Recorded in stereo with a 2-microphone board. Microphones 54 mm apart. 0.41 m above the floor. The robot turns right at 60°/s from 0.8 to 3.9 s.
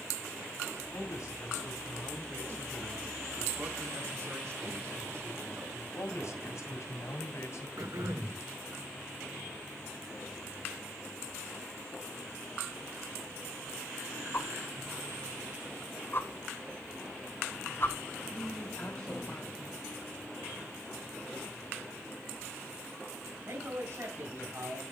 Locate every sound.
0.9 s a man speaking: 60° left, 4 m; by 5.8 s 120° right, 4 m
6.0 s a man speaking: 55° left (ahead or behind), 2.5 m
7.8 s throat clearing: 75° right (ahead or behind), 5.5 m
14.3 s a whoosh: 45° left (ahead or behind), 1.2 m
18.3 s a woman speaking: 40° left (ahead or behind), 3 m
23.5 s a man speaking: 50° right (ahead or behind), 4 m